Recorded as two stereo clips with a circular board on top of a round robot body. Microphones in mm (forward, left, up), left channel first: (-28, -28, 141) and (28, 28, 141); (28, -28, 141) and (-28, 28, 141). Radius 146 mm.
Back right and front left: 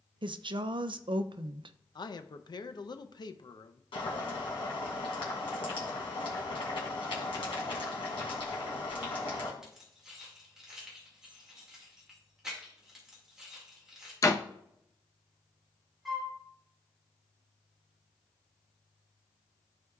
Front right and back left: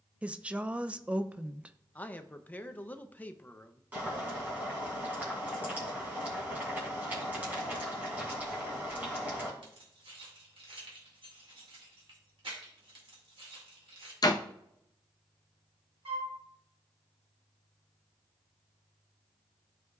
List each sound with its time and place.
0.2 s a woman speaking: 60° left, 0.5 m
1.9 s a man speaking: 115° right, 0.7 m
3.9 s boiling: 155° right, 1.7 m
9.6 s keys jangling: 130° left, 2 m
14.2 s a door slam: 85° right, 0.9 m
16.1 s a flute: 135° left, 1.8 m